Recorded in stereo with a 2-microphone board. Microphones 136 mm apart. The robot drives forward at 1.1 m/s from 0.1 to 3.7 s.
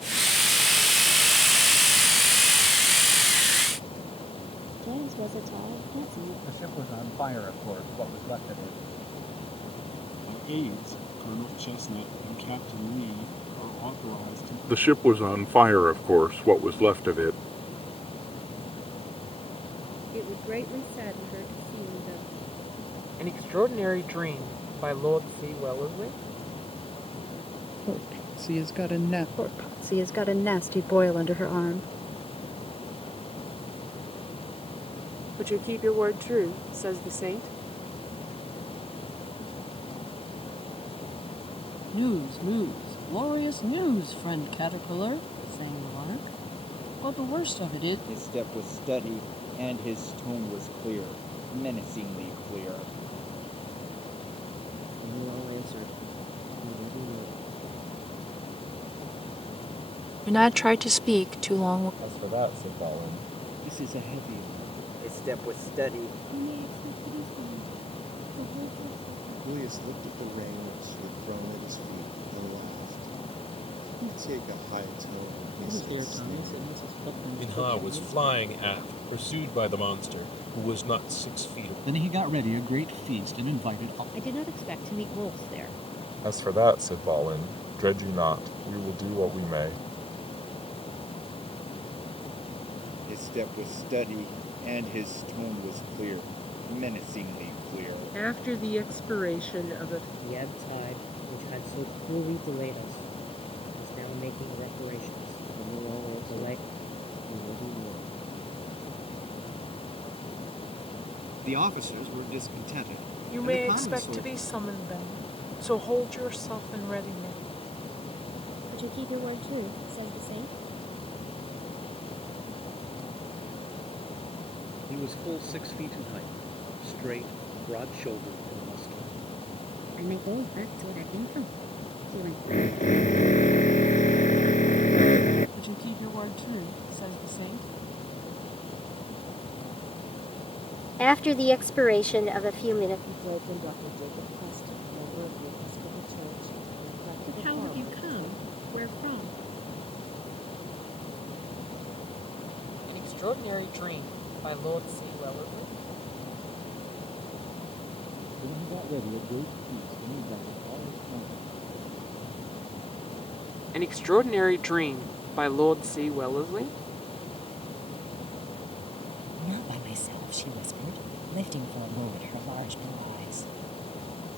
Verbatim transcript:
James was a tall, handsome... The ship was on fire, of course, what was left of it. The aides, Colonel Chestnut and Captain Lee, are authorized to... The ship was on fire, of course, what was left of it. It would greatly sadden her to see me thus. An Extraordinary Dream by Lord C. Wellesley. Poor Patsy has got a na- Poor Patsy has got a nasty boil under her arm. But you keep your word true, says the saint. News, news, glorious news, friend Caterpillar, sang the lark. Well, the worst of it is... His step was steady, and his tone was clear, menacingly clear. And they all answered, Bernard tried to speak too long. As for that, said Ballin, this is a heavy one. His step was steady. Julius looked at the ring which he had thrown at his feet and laughed. You take a high tone, he said. Minha was flying aft, pursued by the monster, who was not six feet away. Then he got ready a great feast and invited all. I did not expect to meet wolves there. As for that, said Balin, dread you not. We will do what we may. His step was steady, and his tone was clear, menacingly clear. After the expiration of it, the ebb tide, which had so cruelly delayed us, is now making reparations for the long delay. The officers were discontented. You may expect to be summoned then, so hold yourself in readiness. But you keep your word true, says the saint. He was full six feet in height, straight, broad-shouldered, and muscular. I may go back to where I came from. He went. But you keep your word true, says the saint. After the expiration of a few minutes, Blake and Doctor Jacob Preston, member of the Episcopal Church, reflected. How have you come? Where from? An Extraordinary Dream by Lord C. Wellesley. When he got ready a great feast and invited all his friends. An Extraordinary Dream by Lord C. Wellesley. Not by myself, she whispered, lifting for a moment her large blue eyes.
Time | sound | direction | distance
4.8 | a woman speaking | 50° right (ahead or behind) | ?
6.4 | a man speaking | 25° left (ahead or behind) | ?
10.2 | a man speaking | 50° left (ahead or behind) | ?
14.7 | a man speaking | 15° right (ahead or behind) | ?
20.1 | a woman speaking | 10° right (ahead or behind) | ?
23.2 | a woman speaking | 10° right (ahead or behind) | ?
27.9 | a woman speaking | 5° left (ahead or behind) | ?
29.4 | a woman speaking | 15° left (ahead or behind) | ?
35.4 | a woman speaking | 20° right (ahead or behind) | ?
41.9 | a woman speaking | 40° left (ahead or behind) | ?
48.1 | a man speaking | 5° right (ahead or behind) | ?
55.0 | a man speaking | 35° right (ahead or behind) | ?
60.3 | a woman speaking | 5° right (ahead or behind) | ?
62.0 | a man speaking | 55° right (ahead or behind) | ?
63.6 | a man speaking | 75° right (ahead or behind) | ?
65.0 | a man speaking | 20° right (ahead or behind) | ?
66.3 | a woman speaking | 65° right (ahead or behind) | ?
69.5 | a man speaking | 75° right (ahead or behind) | ?
75.7 | a man speaking | 40° right (ahead or behind) | ?
77.4 | a man speaking | 55° left (ahead or behind) | ?
81.8 | a man speaking | 60° right (ahead or behind) | ?
84.1 | a woman speaking | 10° left (ahead or behind) | ?
86.2 | a man speaking | 30° right (ahead or behind) | ?
93.1 | a man speaking | 60° right (ahead or behind) | ?
98.1 | a woman speaking | 10° left (ahead or behind) | ?
100.2 | a man speaking | 65° left (ahead or behind) | ?
105.6 | a man speaking | 35° left (ahead or behind) | ?
111.5 | a man speaking | 75° right (ahead or behind) | ?
113.3 | a woman speaking | 5° left (ahead or behind) | ?
118.7 | a woman speaking | 45° right (ahead or behind) | ?
124.9 | a man speaking | 5° right (ahead or behind) | ?
130.0 | a woman speaking | 80° right | ?
132.4 | a drill | 70° left (ahead or behind) | ?
135.6 | a woman speaking | 35° left (ahead or behind) | ?
141.0 | a woman speaking | 10° left (ahead or behind) | ?
143.1 | a woman speaking | 40° right (ahead or behind) | ?
147.3 | a woman speaking | 70° right (ahead or behind) | ?
152.9 | a woman speaking | 40° left (ahead or behind) | ?
158.4 | a man speaking | 35° right (ahead or behind) | ?
163.7 | a woman speaking | 5° left (ahead or behind) | ?
169.4 | a woman speaking | 70° right (ahead or behind) | ?